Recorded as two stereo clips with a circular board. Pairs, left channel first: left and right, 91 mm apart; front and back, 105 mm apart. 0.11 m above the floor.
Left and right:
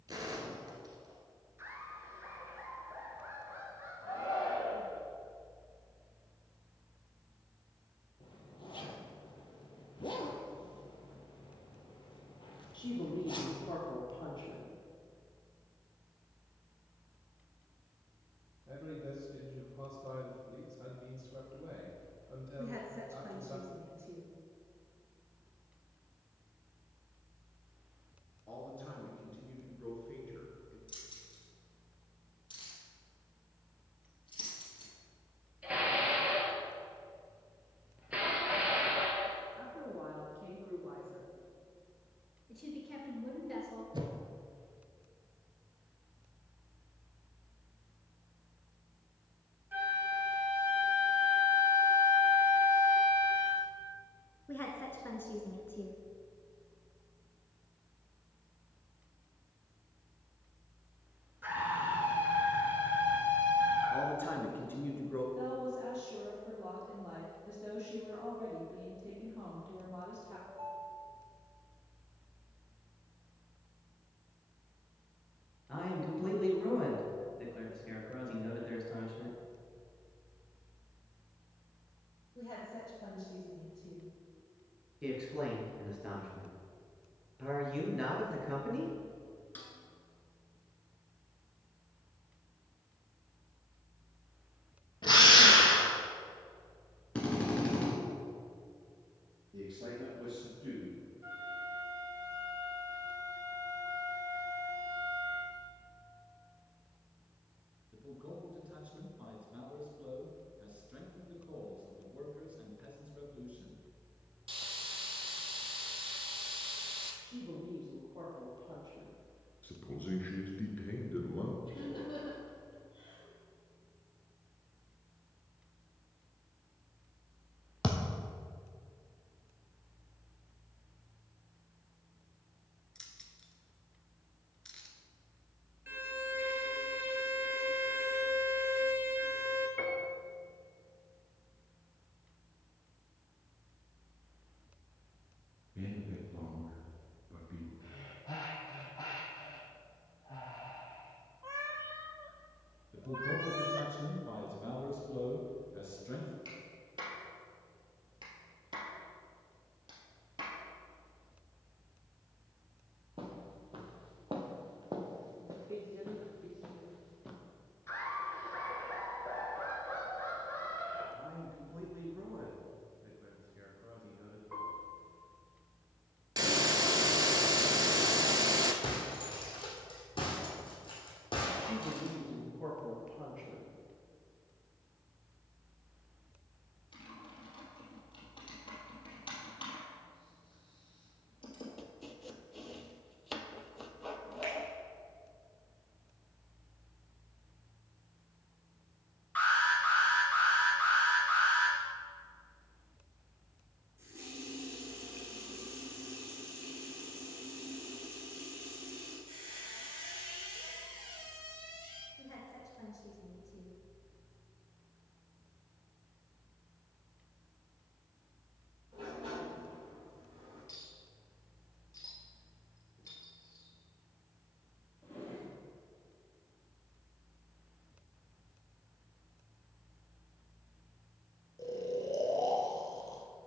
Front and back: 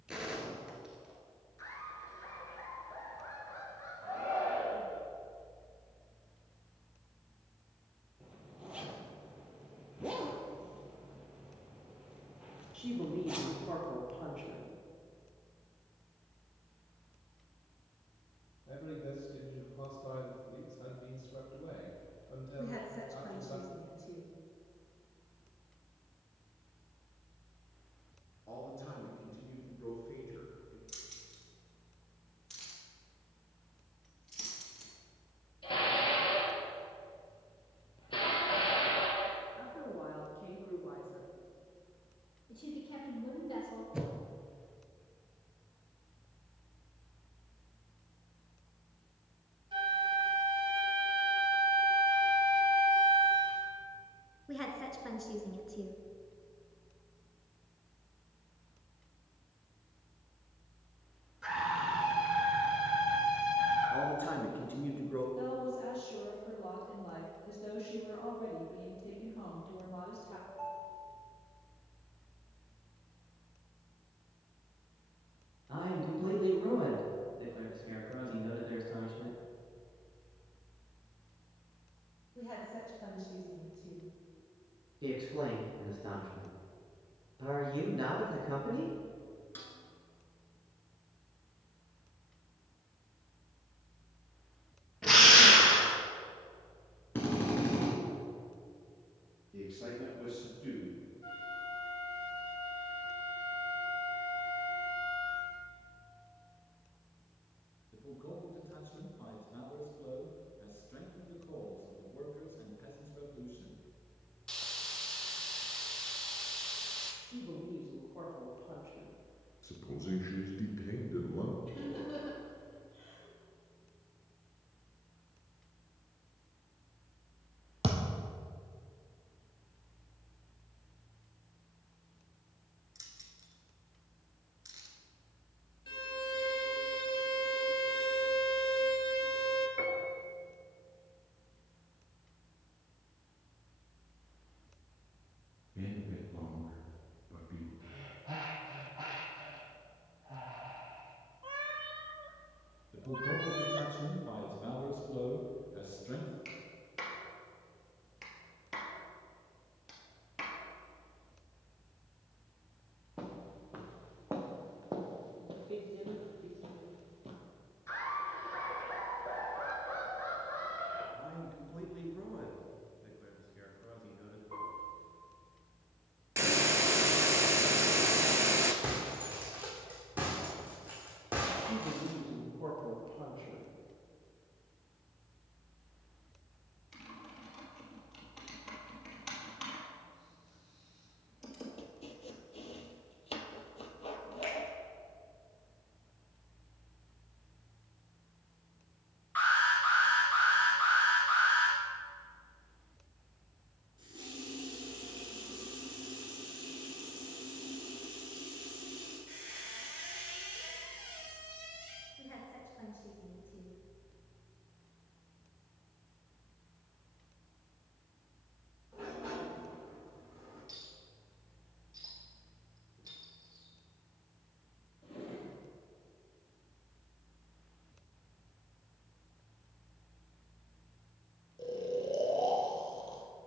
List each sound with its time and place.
0.1 s a gunshot: 100° right, 1.3 m
1.6 s laughter: 40° right, 1.7 m
4.0 s a shout: 115° left, 1.9 m
8.2 s a zipper: 100° left, 1.1 m
12.7 s a woman speaking: 100° left, 2.5 m
18.7 s a man speaking: 35° right, 2.5 m
22.6 s a woman speaking: 40° right, 1.8 m
28.5 s a man speaking: 30° left, 1.8 m
30.9 s keys jangling: 85° left, 2 m
35.6 s dishes clattering: 20° right, 1.4 m
39.5 s a woman speaking: 50° right, 1.7 m
42.5 s a woman speaking: straight ahead, 2 m
43.9 s a whoosh: 95° right, 0.8 m
49.7 s a flute: 155° right, 1.1 m
54.5 s a woman speaking: 90° left, 1.1 m
61.4 s a scream: 105° right, 1.2 m
63.9 s a man speaking: 50° left, 1.2 m
65.3 s a woman speaking: 30° right, 3 m
70.5 s a ringtone: 85° right, 3 m
75.7 s a man speaking: 170° left, 2.5 m
82.3 s a woman speaking: 55° left, 2.5 m
85.0 s a man speaking: 170° right, 2.5 m
89.5 s a snare drum: 45° left, 1.4 m
95.0 s a drill: 85° left, 2 m
97.2 s a drill: 35° left, 1.7 m
99.5 s a man speaking: 100° right, 3 m
101.2 s a flute: 40° right, 2 m
107.9 s a man speaking: 35° right, 1.5 m
114.5 s frying: 85° right, 0.9 m
117.2 s a woman speaking: 120° right, 2.5 m
119.6 s a man speaking: 30° left, 1.3 m
121.6 s laughter: 80° left, 3 m
127.8 s a thud: 165° left, 1.1 m
132.9 s keys jangling: 165° left, 1.1 m
135.9 s a violin: 25° right, 0.6 m
139.8 s a piano: 145° left, 1.1 m
145.8 s a man speaking: 140° right, 1.7 m
147.8 s breathing: 135° left, 1.4 m
151.4 s a cat meowing: 145° right, 0.5 m
152.9 s a man speaking: 55° left, 1.9 m
156.4 s a clap: 90° right, 1.9 m
163.2 s footsteps: 95° right, 2 m; by 167.4 s 170° left, 1.6 m
167.9 s laughter: 50° left, 1.9 m
171.1 s a man speaking: 80° right, 1.6 m
174.5 s a piano: 170° right, 3 m
176.4 s a hiss: 120° right, 0.7 m
178.8 s breaking glass: 105° left, 2 m
181.6 s a woman speaking: 165° right, 1.8 m
186.9 s typing on a keyboard: 85° left, 2 m
191.8 s chopping: straight ahead, 0.7 m
194.4 s a finger snap: 165° left, 2 m
199.3 s an alarm: 45° left, 2 m
204.0 s a running tap: 150° right, 1.8 m
209.3 s a squeak: 105° right, 1.9 m
212.2 s a woman speaking: 60° left, 2 m
218.9 s a sliding door: 110° right, 3.5 m
220.7 s a clink: 135° left, 1.9 m
225.0 s a drawer: 20° left, 1.8 m
231.6 s snoring: 45° left, 1.1 m